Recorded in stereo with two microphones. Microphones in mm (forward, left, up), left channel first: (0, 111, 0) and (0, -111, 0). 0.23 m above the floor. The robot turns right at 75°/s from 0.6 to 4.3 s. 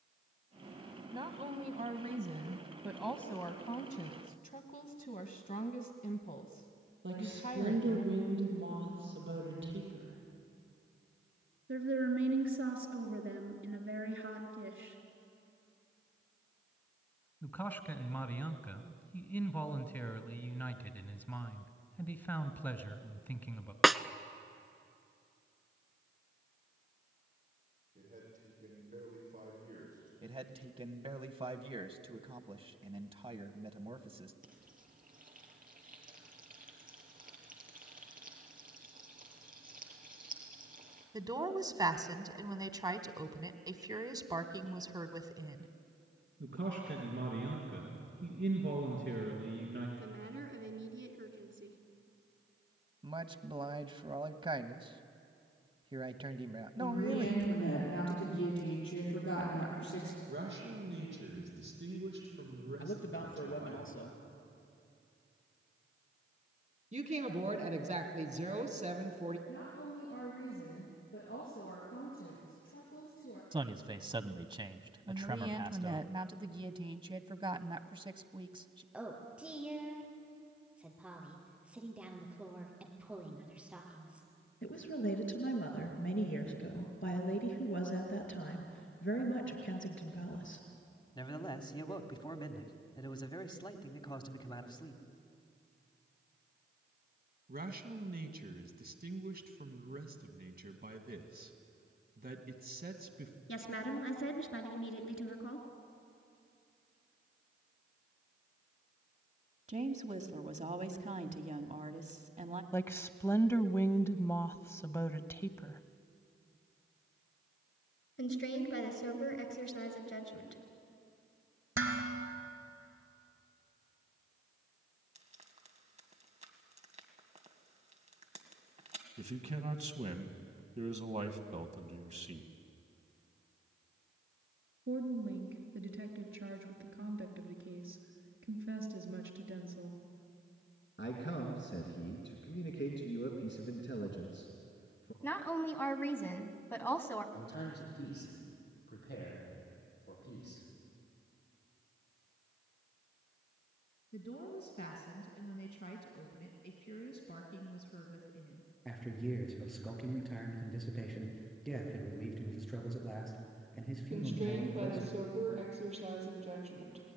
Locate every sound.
1.1 s a woman speaking: 145° right, 1.3 m; by 8.0 s 95° left, 1.3 m
7.0 s a woman speaking: 60° right (ahead or behind), 8 m
11.7 s a woman speaking: 70° right (ahead or behind), 4 m
17.4 s a man speaking: 10° left (ahead or behind), 1.4 m
23.8 s a snare drum: centre (ahead or behind), 0.6 m
27.9 s a man speaking: 40° right (ahead or behind), 9.5 m
30.2 s a man speaking: 25° right (ahead or behind), 1.5 m
34.4 s frying: 40° right (ahead or behind), 3.5 m
41.1 s a woman speaking: 20° right (ahead or behind), 1.4 m
46.4 s a man speaking: 60° right (ahead or behind), 3.5 m
50.0 s a woman speaking: 60° right (ahead or behind), 3 m
53.0 s a man speaking: 25° right (ahead or behind), 1.1 m
56.8 s a woman speaking: 75° left (ahead or behind), 6.5 m
60.3 s a man speaking: 60° right (ahead or behind), 7 m
62.8 s a man speaking: 65° left (ahead or behind), 4 m
66.9 s a woman speaking: 35° right (ahead or behind), 3 m
69.5 s a woman speaking: 65° left (ahead or behind), 6 m
73.5 s a man speaking: 20° right (ahead or behind), 1.1 m
75.1 s a woman speaking: 25° right (ahead or behind), 1.1 m
78.9 s a woman speaking: 5° right (ahead or behind), 4.5 m
84.6 s a woman speaking: 60° left (ahead or behind), 4.5 m
91.2 s a man speaking: 20° left (ahead or behind), 1.7 m
97.5 s a man speaking: 45° right (ahead or behind), 2 m
103.5 s a woman speaking: 70° left (ahead or behind), 3 m
109.7 s a woman speaking: 35° right (ahead or behind), 1.8 m
112.7 s a woman speaking: 10° left (ahead or behind), 0.9 m
118.2 s a woman speaking: 65° left (ahead or behind), 4 m
121.8 s dishes clattering: 70° right (ahead or behind), 3 m
125.2 s frying: 30° right (ahead or behind), 2 m
129.2 s a man speaking: 30° right (ahead or behind), 1.9 m
134.9 s a woman speaking: 70° right (ahead or behind), 4 m
141.0 s a man speaking: 55° left (ahead or behind), 3 m
145.2 s a woman speaking: 10° left (ahead or behind), 1.9 m
147.3 s a man speaking: 50° left (ahead or behind), 8 m
154.1 s a woman speaking: 50° left (ahead or behind), 2.5 m
158.8 s a man speaking: centre (ahead or behind), 6 m
164.1 s a woman speaking: 30° right (ahead or behind), 7.5 m